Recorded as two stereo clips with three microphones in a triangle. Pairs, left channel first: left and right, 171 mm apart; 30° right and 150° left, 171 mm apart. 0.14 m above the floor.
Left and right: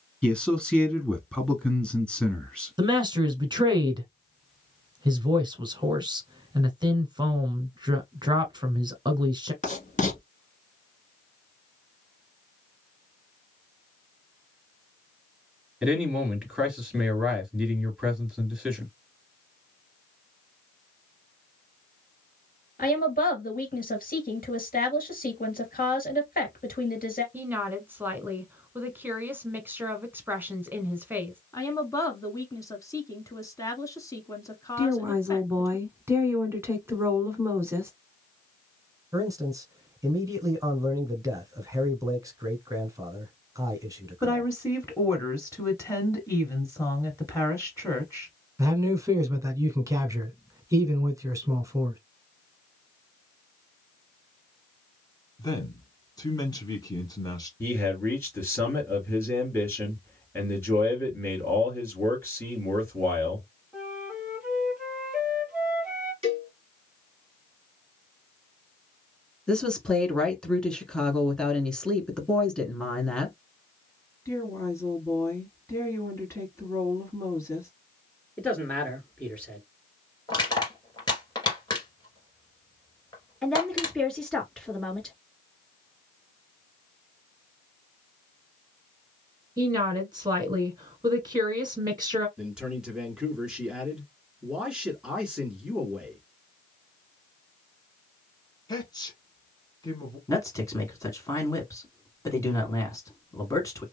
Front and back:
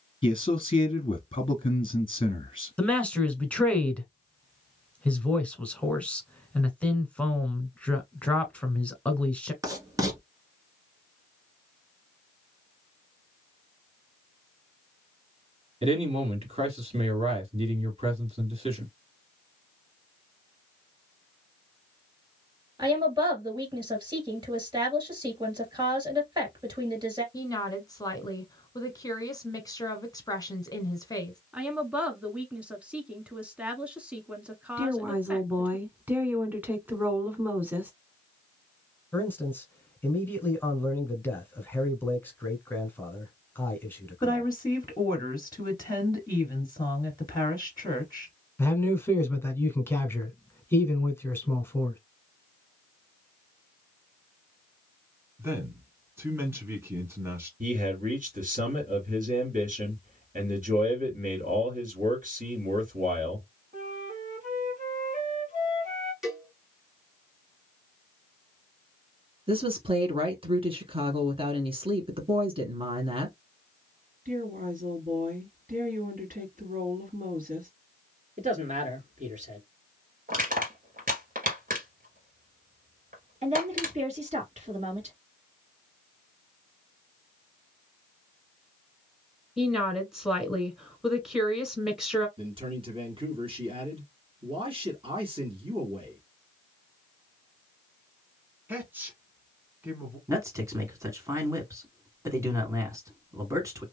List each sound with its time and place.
0.2 s a man speaking: 10° left, 1.5 m
2.8 s a man speaking: 105° right, 1.1 m
9.6 s writing: 90° left, 1.6 m
15.8 s a man speaking: 175° right, 2.5 m
22.8 s a woman speaking: 90° left, 2.5 m
27.3 s a woman speaking: 35° right, 1.1 m
31.5 s a woman speaking: 85° left, 1.1 m
34.8 s a woman speaking: 145° right, 1.3 m
39.1 s a man speaking: 85° right, 1.2 m
44.2 s a woman speaking: 25° left, 1.6 m
48.6 s a man speaking: 75° right, 1.0 m
55.4 s a man speaking: 100° left, 1.3 m
57.6 s a man speaking: 165° left, 2.5 m
63.7 s a flute: 175° right, 2 m
66.2 s a cowbell: 125° right, 2.0 m
69.5 s a woman speaking: 170° left, 1.6 m
74.2 s a woman speaking: 160° left, 2.5 m
78.4 s a man speaking: 170° left, 2.5 m
80.3 s crushing: 150° left, 2 m
83.4 s a woman speaking: 175° left, 2.5 m
89.6 s a woman speaking: 125° right, 1.4 m
92.4 s a man speaking: 175° right, 2 m
98.7 s a man speaking: 90° left, 1.7 m
100.3 s a man speaking: 120° left, 1.7 m